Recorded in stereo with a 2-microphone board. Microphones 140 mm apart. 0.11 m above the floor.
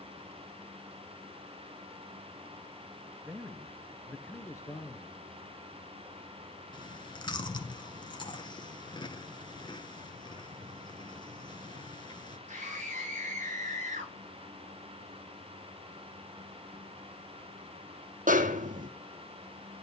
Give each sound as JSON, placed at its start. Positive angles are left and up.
{"t": 3.2, "sound": "a man speaking", "side_deg": -20, "distance_m": 1.2}
{"t": 6.7, "sound": "chewing", "side_deg": 35, "distance_m": 1.5}
{"t": 12.5, "sound": "a scream", "side_deg": -55, "distance_m": 5.5}
{"t": 18.3, "sound": "a snare drum", "side_deg": -70, "distance_m": 1.7}